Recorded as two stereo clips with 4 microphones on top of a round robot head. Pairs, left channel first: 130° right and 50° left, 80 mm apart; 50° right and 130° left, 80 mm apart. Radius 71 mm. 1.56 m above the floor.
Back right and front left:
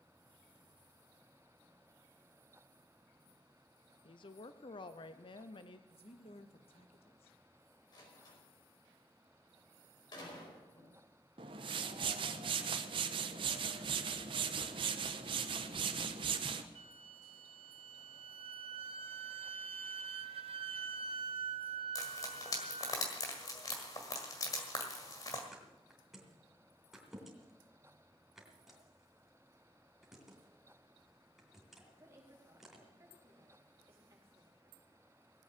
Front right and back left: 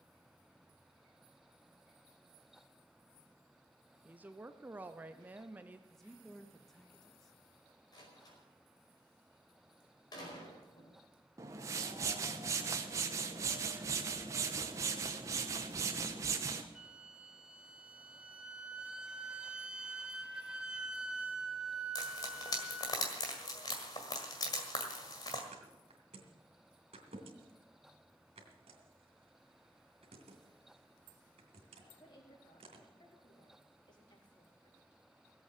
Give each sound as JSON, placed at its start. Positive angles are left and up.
{"t": 4.0, "sound": "a woman speaking", "azimuth_deg": -160, "distance_m": 0.6}
{"t": 5.9, "sound": "a woman speaking", "azimuth_deg": -135, "distance_m": 1.3}
{"t": 7.9, "sound": "a door slam", "azimuth_deg": -90, "distance_m": 5.0}
{"t": 11.4, "sound": "a whoosh", "azimuth_deg": 75, "distance_m": 0.9}
{"t": 16.8, "sound": "a flute", "azimuth_deg": 50, "distance_m": 0.9}
{"t": 21.9, "sound": "frying", "azimuth_deg": -85, "distance_m": 1.7}
{"t": 25.5, "sound": "a thud", "azimuth_deg": 135, "distance_m": 3.0}
{"t": 31.9, "sound": "a woman speaking", "azimuth_deg": -10, "distance_m": 4.5}